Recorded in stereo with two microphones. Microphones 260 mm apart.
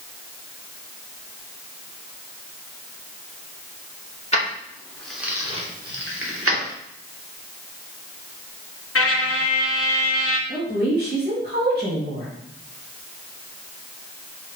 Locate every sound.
4.3 s keys jangling: 25° left (ahead or behind), 1.4 m; by 6.8 s 65° right (ahead or behind), 1.3 m
8.9 s a trumpet: 60° left (ahead or behind), 0.7 m
10.5 s a woman speaking: 40° right (ahead or behind), 1.9 m